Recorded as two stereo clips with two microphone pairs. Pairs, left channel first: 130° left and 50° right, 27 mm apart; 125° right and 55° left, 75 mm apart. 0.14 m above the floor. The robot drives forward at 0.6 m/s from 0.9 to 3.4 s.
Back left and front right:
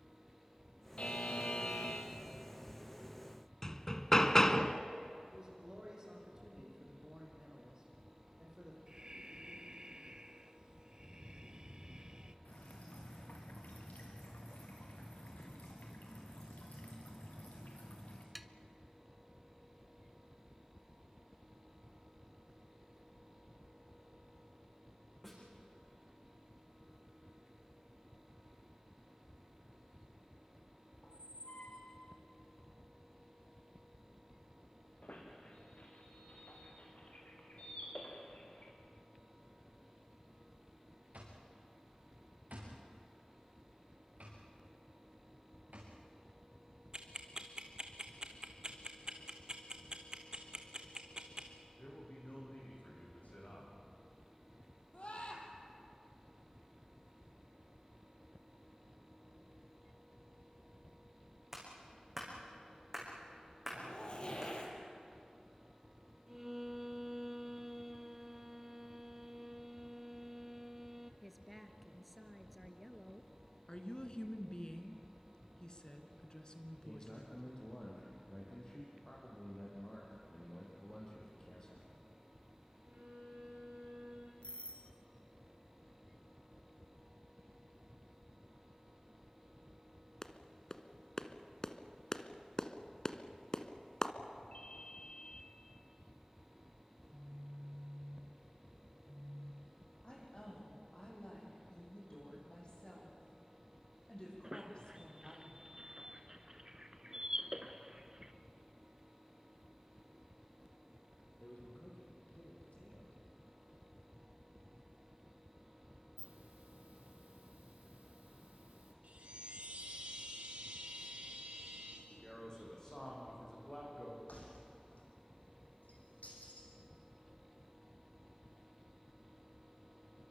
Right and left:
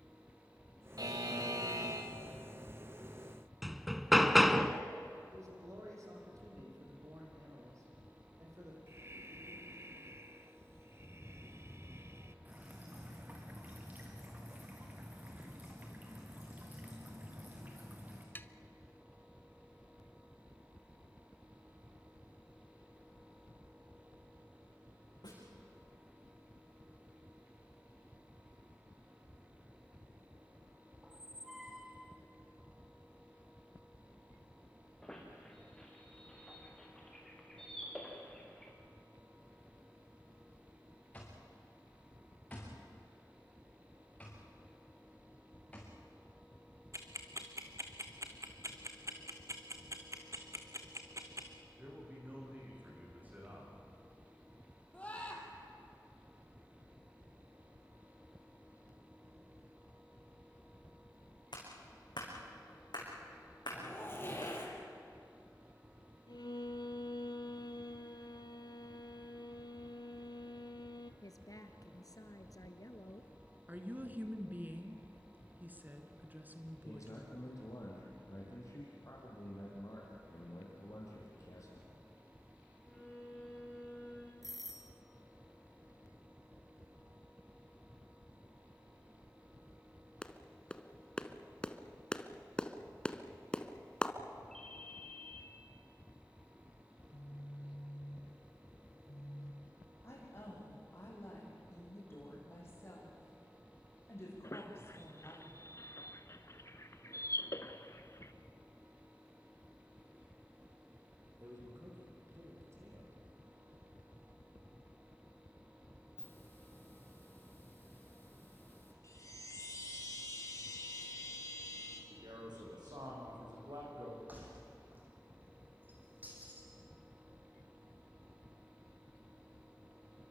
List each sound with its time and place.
1.0 s a buzzer: 90° left, 3 m; by 2.1 s 105° left, 3 m
3.6 s hammering: 145° left, 0.9 m
5.3 s a man speaking: 15° left, 7 m
8.9 s breathing: 10° left, 1.1 m
12.4 s dripping: 125° left, 4 m
18.4 s tapping: 140° right, 0.8 m
25.2 s a snare drum: 145° right, 9 m
31.0 s a squeak: 140° left, 3 m
35.0 s a squeak: 155° left, 5 m
41.1 s an alarm clock: 50° right, 6.5 m
46.9 s ticking: 10° left, 1.9 m
51.8 s a man speaking: 125° left, 9 m
54.9 s a scream: 165° left, 5 m
61.5 s a clap: 125° right, 6.5 m
63.7 s a zipper: straight behind, 4 m
66.3 s a violin: 125° right, 1.0 m
71.2 s a woman speaking: 135° right, 1.8 m
73.7 s a woman speaking: 105° left, 2 m
76.8 s a man speaking: 165° right, 5 m
82.8 s a violin: 40° right, 6 m
84.4 s a doorbell: 140° left, 3 m
90.2 s a clap: 170° left, 1.0 m
94.5 s a ringtone: 155° left, 2.5 m
96.9 s a phone buzzing: 135° right, 7.5 m
100.0 s a woman speaking: 175° right, 8 m
104.4 s a squeak: 100° right, 1.1 m
111.4 s a man speaking: 110° left, 5.5 m
116.2 s a hiss: 60° right, 3 m
119.0 s a chime: 75° right, 3.5 m
122.1 s a man speaking: 70° left, 8.5 m
124.3 s keys jangling: 125° left, 5 m